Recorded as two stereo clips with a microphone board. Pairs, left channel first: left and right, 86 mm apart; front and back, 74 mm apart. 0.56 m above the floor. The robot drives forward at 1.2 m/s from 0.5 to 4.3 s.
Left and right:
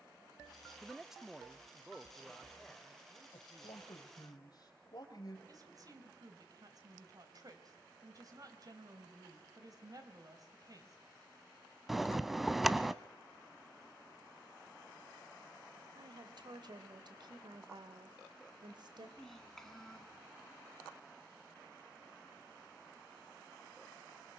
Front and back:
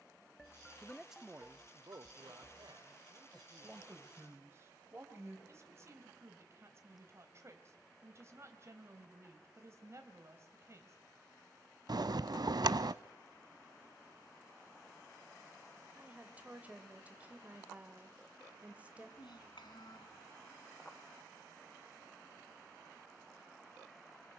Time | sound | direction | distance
0.8 | a man speaking | 10° right | 0.8 m
3.3 | a man speaking | 95° left | 2.5 m
5.5 | a woman speaking | 130° right | 3 m
11.9 | a bell | straight behind | 0.7 m
15.9 | a woman speaking | 110° right | 2.5 m
19.2 | a child speaking | 5° left | 3 m